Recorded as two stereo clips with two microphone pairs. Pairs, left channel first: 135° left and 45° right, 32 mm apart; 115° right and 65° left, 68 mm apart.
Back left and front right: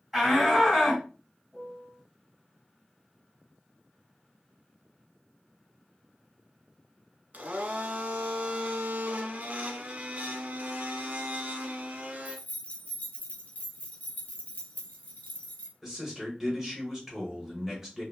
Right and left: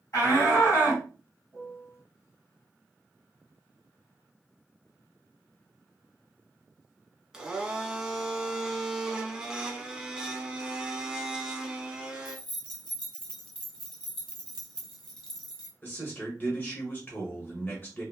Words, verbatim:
Ah! The sister did as she was told, and next day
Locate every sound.
0.1 s a shout: 125° right, 1.9 m
1.5 s a piano: 155° right, 1.8 m
7.3 s a blender: 10° right, 0.6 m
12.2 s keys jangling: 165° left, 1.5 m
15.8 s a man speaking: 100° right, 1.2 m